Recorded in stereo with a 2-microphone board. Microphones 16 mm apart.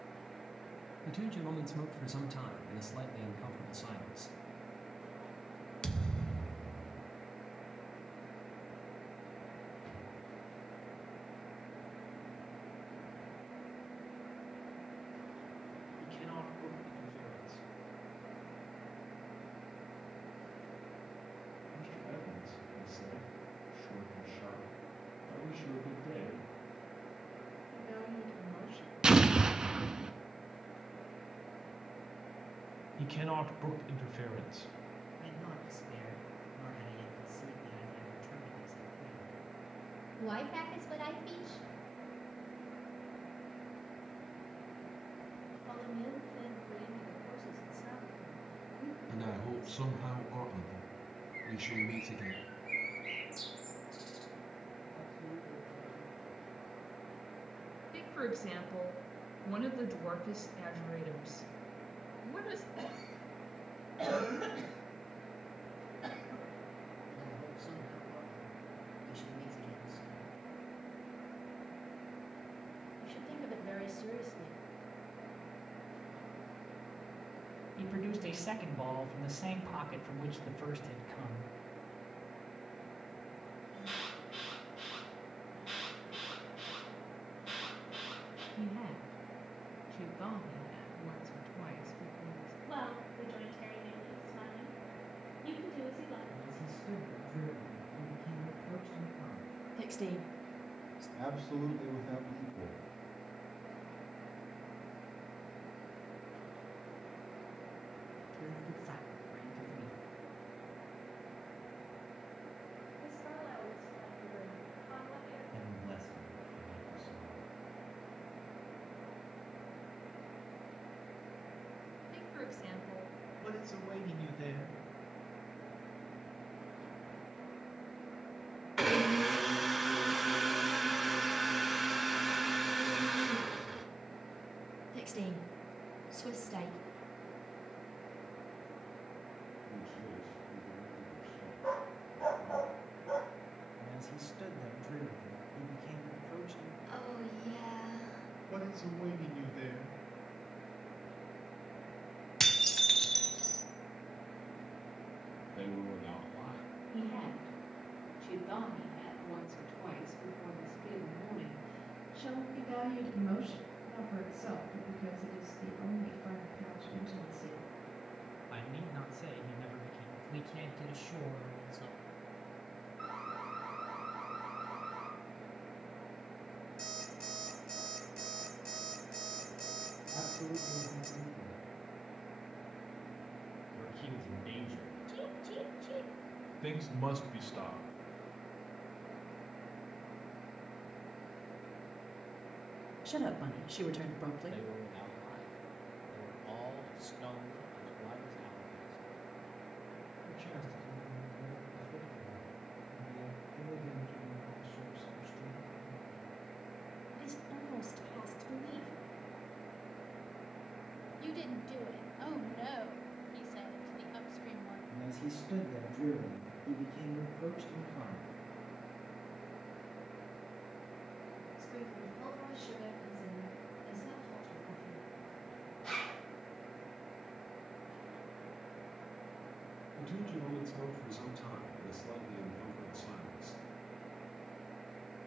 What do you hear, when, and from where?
1.1 s a man speaking: 35° left (ahead or behind), 1.6 m
5.8 s a thud: 60° left (ahead or behind), 0.7 m
9.8 s a drawer: 60° left (ahead or behind), 5.5 m
16.0 s a woman speaking: 60° left (ahead or behind), 3 m
21.7 s a man speaking: 40° left (ahead or behind), 7 m
27.7 s a woman speaking: 40° left (ahead or behind), 2.5 m
29.0 s an explosion: 55° right (ahead or behind), 0.8 m
33.0 s a woman speaking: 25° right (ahead or behind), 1.3 m
35.2 s a man speaking: 35° left (ahead or behind), 3 m
40.2 s a woman speaking: 20° left (ahead or behind), 1.2 m
45.7 s a woman speaking: 45° left (ahead or behind), 2 m
49.1 s a man speaking: 30° right (ahead or behind), 1.6 m
51.3 s a bird: 30° left (ahead or behind), 2.0 m
54.9 s a man speaking: 65° left (ahead or behind), 6.5 m
57.9 s a woman speaking: 35° left (ahead or behind), 1.8 m
62.8 s a cough: 20° right (ahead or behind), 3 m
67.1 s a man speaking: 10° right (ahead or behind), 3.5 m
73.0 s a woman speaking: 20° left (ahead or behind), 1.1 m
77.8 s a man speaking: 20° right (ahead or behind), 1.6 m
83.7 s an alarm: 35° left (ahead or behind), 7 m
88.6 s a woman speaking: 45° left (ahead or behind), 2 m
92.7 s a woman speaking: 25° left (ahead or behind), 1.9 m
96.3 s a man speaking: 60° left (ahead or behind), 2.5 m
99.8 s a woman speaking: 5° right (ahead or behind), 1.0 m
101.2 s a man speaking: 15° right (ahead or behind), 1.8 m
108.2 s a man speaking: 20° left (ahead or behind), 2 m
113.0 s a woman speaking: 50° left (ahead or behind), 3.5 m
115.5 s a man speaking: 35° right (ahead or behind), 5.5 m
122.1 s a woman speaking: 20° right (ahead or behind), 1.3 m
123.4 s a man speaking: 40° left (ahead or behind), 2.5 m
128.8 s a blender: centre (ahead or behind), 1.7 m
134.9 s a woman speaking: 40° left (ahead or behind), 2.0 m
139.7 s a man speaking: 50° left (ahead or behind), 3 m
141.6 s a dog barking: 80° left, 2.5 m
143.8 s a man speaking: 30° right (ahead or behind), 1.1 m
146.9 s a woman speaking: 60° left (ahead or behind), 2.5 m
148.5 s a man speaking: 20° right (ahead or behind), 2.5 m
152.4 s dishes clattering: 25° left (ahead or behind), 0.7 m
155.6 s a man speaking: 40° left (ahead or behind), 2 m
156.9 s a woman speaking: 60° left (ahead or behind), 6.5 m
162.5 s a woman speaking: 35° right (ahead or behind), 2.5 m
168.5 s a man speaking: 35° left (ahead or behind), 2.0 m
170.2 s a man speaking: 25° right (ahead or behind), 1.4 m
173.0 s an alarm: 25° left (ahead or behind), 3 m
176.8 s an alarm clock: 70° left (ahead or behind), 2.5 m
180.1 s a man speaking: 25° left (ahead or behind), 3 m
183.8 s a man speaking: 65° left (ahead or behind), 3.5 m
185.1 s a woman speaking: 30° left (ahead or behind), 1.9 m
186.6 s a man speaking: 10° left (ahead or behind), 1.3 m
193.1 s a woman speaking: 5° right (ahead or behind), 1.2 m
194.5 s a man speaking: 10° right (ahead or behind), 1.1 m
200.2 s a man speaking: 5° right (ahead or behind), 4.5 m
207.1 s a woman speaking: 45° left (ahead or behind), 1.9 m
211.2 s a woman speaking: 20° left (ahead or behind), 1.0 m
214.9 s a man speaking: 35° right (ahead or behind), 5 m
221.6 s a woman speaking: 30° left (ahead or behind), 6.5 m
225.8 s a zipper: 50° left (ahead or behind), 7 m
230.0 s a man speaking: 65° left (ahead or behind), 7 m